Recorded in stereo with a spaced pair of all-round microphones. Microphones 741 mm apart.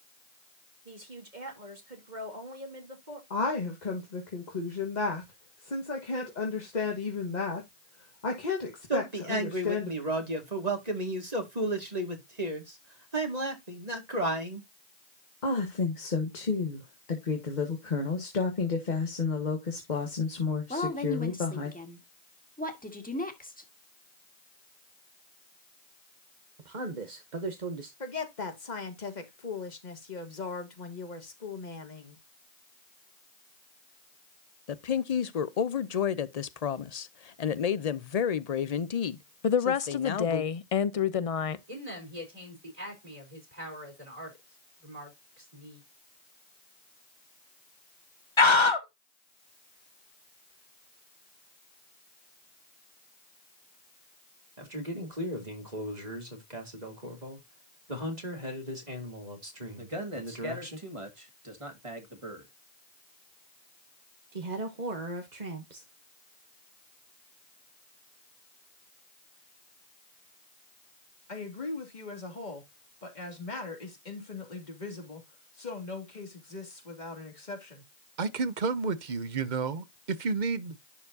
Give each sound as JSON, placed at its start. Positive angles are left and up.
{"t": 0.8, "sound": "a woman speaking", "side_deg": -80, "distance_m": 3.0}
{"t": 3.3, "sound": "a woman speaking", "side_deg": 70, "distance_m": 1.7}
{"t": 8.9, "sound": "a man speaking", "side_deg": -60, "distance_m": 2.0}
{"t": 15.4, "sound": "a woman speaking", "side_deg": 80, "distance_m": 1.5}
{"t": 20.7, "sound": "a woman speaking", "side_deg": 10, "distance_m": 1.9}
{"t": 26.6, "sound": "a man speaking", "side_deg": -75, "distance_m": 1.1}
{"t": 28.0, "sound": "a woman speaking", "side_deg": 75, "distance_m": 1.9}
{"t": 34.7, "sound": "a woman speaking", "side_deg": 60, "distance_m": 0.8}
{"t": 39.4, "sound": "a woman speaking", "side_deg": 50, "distance_m": 0.7}
{"t": 41.7, "sound": "a woman speaking", "side_deg": -60, "distance_m": 4.0}
{"t": 48.4, "sound": "a scream", "side_deg": 40, "distance_m": 1.7}
{"t": 54.6, "sound": "a man speaking", "side_deg": -65, "distance_m": 3.0}
{"t": 59.8, "sound": "a man speaking", "side_deg": -45, "distance_m": 1.9}
{"t": 64.3, "sound": "a woman speaking", "side_deg": -75, "distance_m": 1.3}
{"t": 71.3, "sound": "a woman speaking", "side_deg": 80, "distance_m": 3.0}
{"t": 78.2, "sound": "a man speaking", "side_deg": -80, "distance_m": 0.9}